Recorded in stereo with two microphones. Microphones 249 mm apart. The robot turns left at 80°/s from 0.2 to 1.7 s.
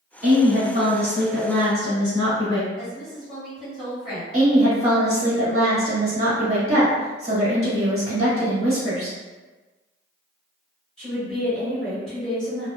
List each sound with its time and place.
0.2 s a woman speaking: 95° right, 1.2 m; by 2.7 s 150° left, 1.2 m
2.8 s a woman speaking: centre (ahead or behind), 1.7 m
4.3 s a woman speaking: 25° right (ahead or behind), 1.0 m
11.0 s a woman speaking: 5° left (ahead or behind), 1.5 m